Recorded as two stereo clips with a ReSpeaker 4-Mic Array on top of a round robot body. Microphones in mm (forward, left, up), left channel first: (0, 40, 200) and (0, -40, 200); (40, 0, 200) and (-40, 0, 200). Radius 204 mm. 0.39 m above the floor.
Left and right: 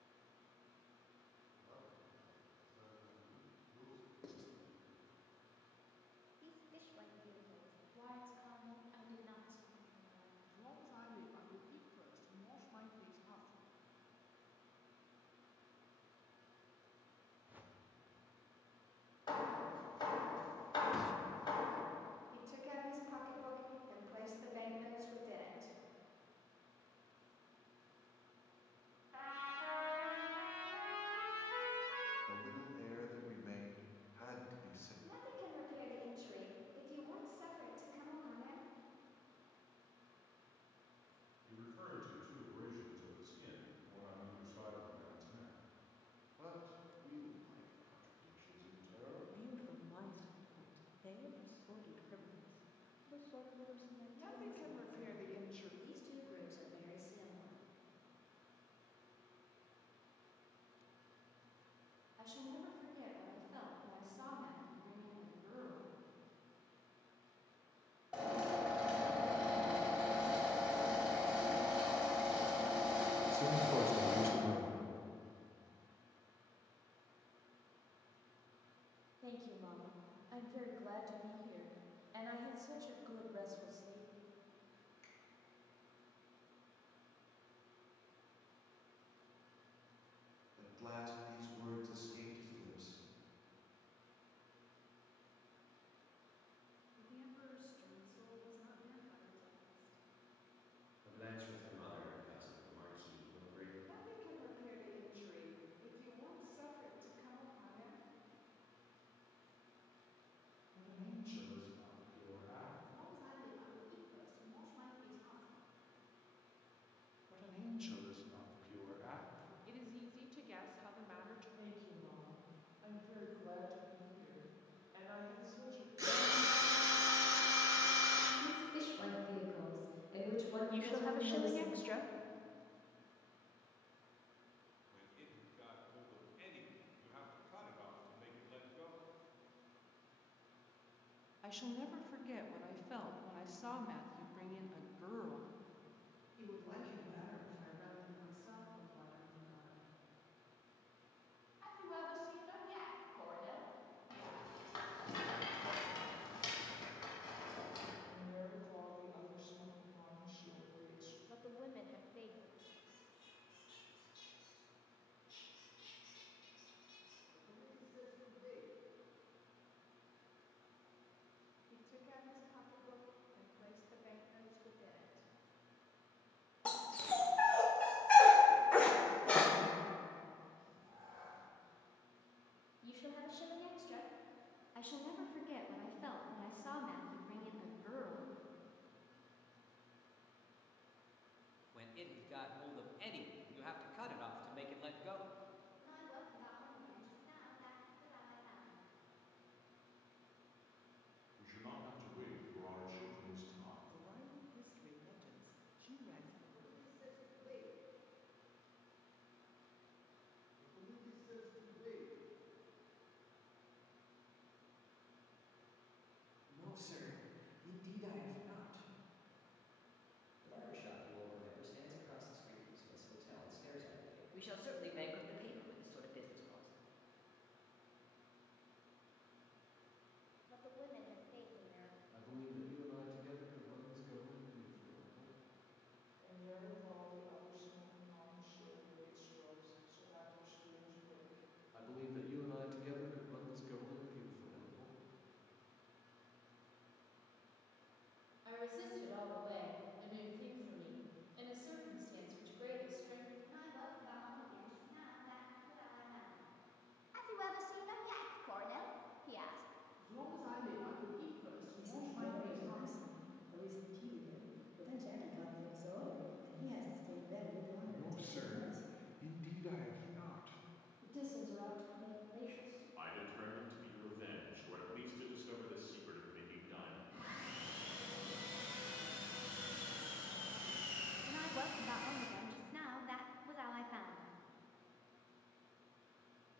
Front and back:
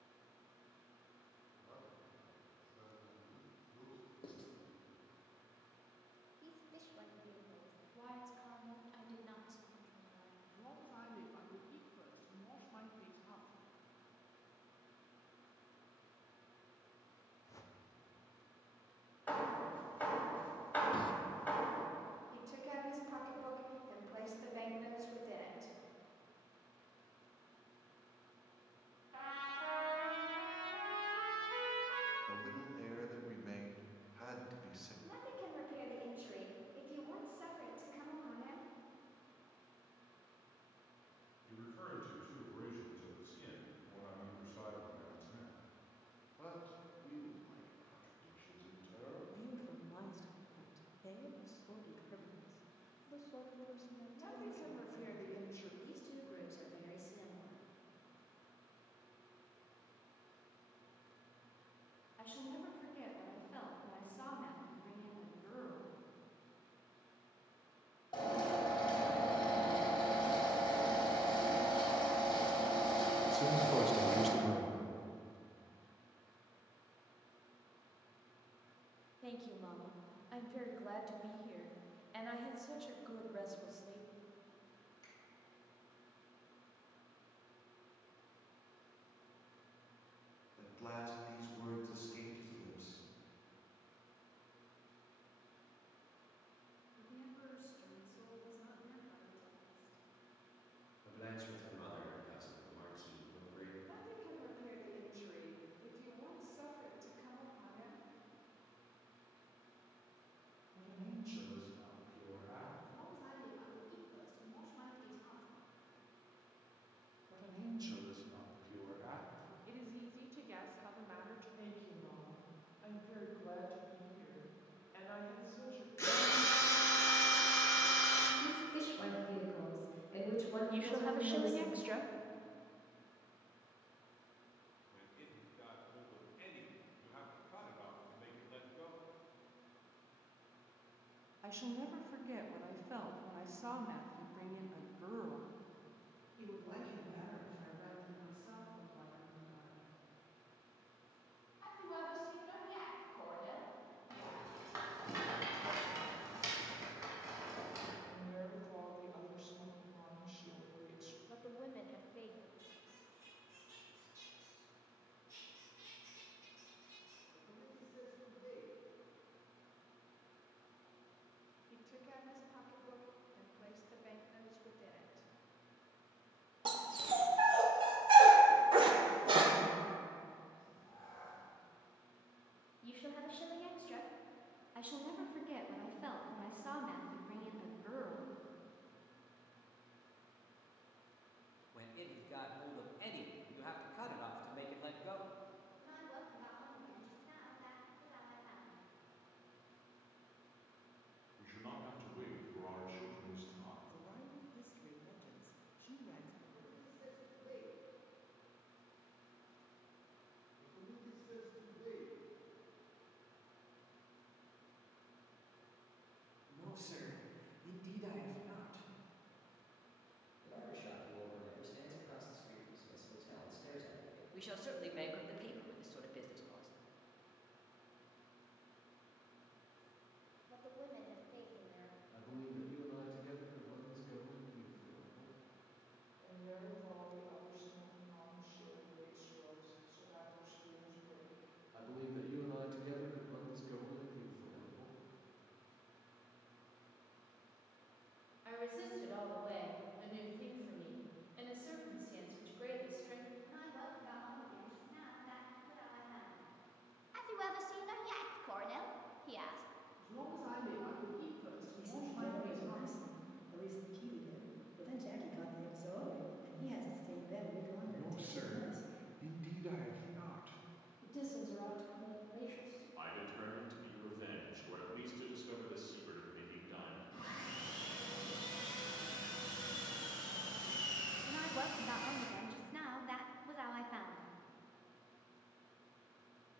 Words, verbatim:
This dish by the Beetlejuice requires caramel I did not so much prefer. Don't try it. I will eat first and wash my face after. He took out his pocketbook, then placed the banknotes within it. The little heir that remained had to be saved. Nothing can repair the injury if you want suffering to come upon him. He referred to two abrasions of the skin, one on either side of the man's neck. But we like contradictions in terms. Beautiful minds have a point. They are the sordid criminals. The sort of person that nothing can repair the injury. These two groups are very similar. I shall never forget what I felt when I saw Matthew bring in a girl. Someone close enters the room. Thank you, Mama. I'm very glad to be here, and I had such a good, restful sleep. At last these words escaped his lips. The Emperor's stern soul was not meant by the tempest. A glance from their mother and cousin from Martine told Grey. Nothing can repair the injury if you want suffering to come upon him. But an angel is not a pure act. While I live, I will eat first and wash my face after. But an angel is not a pure act. It is easy to guess how the matter. Thank you, Mama. I'm very glad to be here, and I had such a. These fish-like vehicles, in which one you shall have a shilling extra. When it has got hold of anything, you have to cut it off to make it let go. I shall never forget what I felt when I saw Matthew bring in a girl. He would like it better if I wrapped it myself, replied her mother. Have you ever seen a yak, Cornhill? And wherewithal the other smote upon his shoulder its. But the women have faith. The committee says good day. He took out his pocketbook and placed the banknotes within it. You shall have a shilling extra. I shall never forget what I felt when I saw Matthew bring in a girl. When it has got hold of anything, you have to cut it off to make it let go. My work got hold again just now. That was how I found it. We should not have to wait for our children's time. The writer of history and legends, she writes. The committee says good day. The committee says good day. No, sir. Indeed I have not. The barber shop you overheard stands across the street from Smith's Hotel and stares at you. We shall certainly bankrupt the paper with this sort of business, boss. But the women have faith in their... I believe that you and I together could run this government beautifully, Uncle. And therewithal the other smote upon his shoulder eight strokes, so that their spears brake. I believe that you and I together could run this government beautifully, Uncle. I resisted all the way, a new thing for me, and a circumstance which greatly strengthened. My work got home again just now. That was how I found it. Have you ever seen a yak, Cornhill? He asked. As long as I live, I will eat first and wash my face after. Or is peculiar, but then Jackie got there so, and he has to take better if you want to. No, sir. Indeed I have not. The Dissells are out to commit a glacial soup. I determined to be revenged, or at least to discover the secret of making diamonds. When I woke and got home again just now, that was how I found it.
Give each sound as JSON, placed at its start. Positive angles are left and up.
{"t": 1.6, "sound": "a man speaking", "azimuth_deg": -115, "distance_m": 1.7}
{"t": 4.2, "sound": "writing", "azimuth_deg": 0, "distance_m": 0.6}
{"t": 6.4, "sound": "a woman speaking", "azimuth_deg": -145, "distance_m": 1.0}
{"t": 7.9, "sound": "a woman speaking", "azimuth_deg": -95, "distance_m": 1.3}
{"t": 10.5, "sound": "a woman speaking", "azimuth_deg": 60, "distance_m": 1.0}
{"t": 17.4, "sound": "a whoosh", "azimuth_deg": -30, "distance_m": 0.7}
{"t": 19.3, "sound": "hammering", "azimuth_deg": 70, "distance_m": 1.4}
{"t": 20.9, "sound": "a drawer", "azimuth_deg": -5, "distance_m": 0.5}
{"t": 22.3, "sound": "a woman speaking", "azimuth_deg": -135, "distance_m": 1.5}
{"t": 29.1, "sound": "a trumpet", "azimuth_deg": -155, "distance_m": 0.9}
{"t": 32.3, "sound": "a man speaking", "azimuth_deg": 100, "distance_m": 1.2}
{"t": 35.0, "sound": "a woman speaking", "azimuth_deg": -115, "distance_m": 1.4}
{"t": 41.5, "sound": "a man speaking", "azimuth_deg": -55, "distance_m": 2.0}
{"t": 46.4, "sound": "a man speaking", "azimuth_deg": -55, "distance_m": 1.3}
{"t": 49.3, "sound": "a woman speaking", "azimuth_deg": 30, "distance_m": 0.9}
{"t": 54.1, "sound": "a woman speaking", "azimuth_deg": 20, "distance_m": 1.2}
{"t": 55.8, "sound": "a woman speaking", "azimuth_deg": 45, "distance_m": 1.5}
{"t": 62.2, "sound": "a woman speaking", "azimuth_deg": -65, "distance_m": 1.4}
{"t": 68.1, "sound": "a drill", "azimuth_deg": -15, "distance_m": 1.5}
{"t": 73.3, "sound": "a man speaking", "azimuth_deg": -90, "distance_m": 0.8}
{"t": 79.2, "sound": "a woman speaking", "azimuth_deg": -95, "distance_m": 1.0}
{"t": 85.0, "sound": "a finger snap", "azimuth_deg": 35, "distance_m": 1.4}
{"t": 90.6, "sound": "a man speaking", "azimuth_deg": -60, "distance_m": 1.7}
{"t": 97.0, "sound": "a woman speaking", "azimuth_deg": 35, "distance_m": 1.4}
{"t": 101.0, "sound": "a man speaking", "azimuth_deg": -25, "distance_m": 1.8}
{"t": 103.8, "sound": "a woman speaking", "azimuth_deg": -145, "distance_m": 1.8}
{"t": 110.8, "sound": "a man speaking", "azimuth_deg": 140, "distance_m": 1.4}
{"t": 112.8, "sound": "a woman speaking", "azimuth_deg": -40, "distance_m": 2.0}
{"t": 117.3, "sound": "a man speaking", "azimuth_deg": -170, "distance_m": 1.1}
{"t": 119.7, "sound": "a woman speaking", "azimuth_deg": -160, "distance_m": 0.9}
{"t": 121.6, "sound": "a woman speaking", "azimuth_deg": -60, "distance_m": 1.7}
{"t": 126.0, "sound": "a drill", "azimuth_deg": -50, "distance_m": 1.2}
{"t": 128.4, "sound": "a woman speaking", "azimuth_deg": 55, "distance_m": 1.6}
{"t": 130.7, "sound": "a woman speaking", "azimuth_deg": 135, "distance_m": 0.8}
{"t": 134.9, "sound": "a man speaking", "azimuth_deg": -15, "distance_m": 1.3}
{"t": 141.4, "sound": "a woman speaking", "azimuth_deg": 180, "distance_m": 0.8}
{"t": 146.4, "sound": "a woman speaking", "azimuth_deg": 180, "distance_m": 2.5}
{"t": 151.6, "sound": "a woman speaking", "azimuth_deg": 5, "distance_m": 2.0}
{"t": 154.1, "sound": "a rattle", "azimuth_deg": 130, "distance_m": 0.9}
{"t": 158.1, "sound": "a woman speaking", "azimuth_deg": 100, "distance_m": 1.5}
{"t": 161.3, "sound": "a woman speaking", "azimuth_deg": 40, "distance_m": 0.8}
{"t": 162.6, "sound": "a squeak", "azimuth_deg": 120, "distance_m": 0.7}
{"t": 167.3, "sound": "a man speaking", "azimuth_deg": -25, "distance_m": 2.0}
{"t": 171.7, "sound": "a woman speaking", "azimuth_deg": 90, "distance_m": 1.2}
{"t": 176.7, "sound": "a dog barking", "azimuth_deg": 165, "distance_m": 0.6}
{"t": 180.6, "sound": "a cat meowing", "azimuth_deg": -45, "distance_m": 1.9}
{"t": 182.8, "sound": "a woman speaking", "azimuth_deg": 70, "distance_m": 1.3}
{"t": 184.8, "sound": "a woman speaking", "azimuth_deg": 135, "distance_m": 1.1}
{"t": 191.7, "sound": "a man speaking", "azimuth_deg": 5, "distance_m": 0.9}
{"t": 195.8, "sound": "a woman speaking", "azimuth_deg": 135, "distance_m": 2.0}
{"t": 201.4, "sound": "a man speaking", "azimuth_deg": -125, "distance_m": 1.7}
{"t": 203.8, "sound": "a woman speaking", "azimuth_deg": -35, "distance_m": 0.9}
{"t": 206.4, "sound": "a man speaking", "azimuth_deg": -170, "distance_m": 1.8}
{"t": 210.6, "sound": "a man speaking", "azimuth_deg": 170, "distance_m": 2.5}
{"t": 216.5, "sound": "a man speaking", "azimuth_deg": -135, "distance_m": 1.3}
{"t": 220.4, "sound": "a man speaking", "azimuth_deg": 10, "distance_m": 1.8}
{"t": 224.3, "sound": "a man speaking", "azimuth_deg": 100, "distance_m": 1.2}
{"t": 230.5, "sound": "a woman speaking", "azimuth_deg": 145, "distance_m": 1.0}
{"t": 232.1, "sound": "a man speaking", "azimuth_deg": -10, "distance_m": 1.4}
{"t": 236.2, "sound": "a woman speaking", "azimuth_deg": 140, "distance_m": 2.5}
{"t": 241.7, "sound": "a man speaking", "azimuth_deg": 180, "distance_m": 1.4}
{"t": 248.4, "sound": "a woman speaking", "azimuth_deg": -110, "distance_m": 1.6}
{"t": 253.4, "sound": "a woman speaking", "azimuth_deg": -120, "distance_m": 1.7}
{"t": 257.1, "sound": "a woman speaking", "azimuth_deg": 100, "distance_m": 0.8}
{"t": 260.0, "sound": "a woman speaking", "azimuth_deg": -150, "distance_m": 1.3}
{"t": 261.8, "sound": "a man speaking", "azimuth_deg": -100, "distance_m": 1.6}
{"t": 267.9, "sound": "a man speaking", "azimuth_deg": 135, "distance_m": 0.8}
{"t": 271.0, "sound": "a woman speaking", "azimuth_deg": -35, "distance_m": 1.1}
{"t": 273.0, "sound": "a man speaking", "azimuth_deg": -150, "distance_m": 1.5}
{"t": 277.1, "sound": "sawing", "azimuth_deg": -25, "distance_m": 1.7}
{"t": 281.3, "sound": "a woman speaking", "azimuth_deg": -130, "distance_m": 0.8}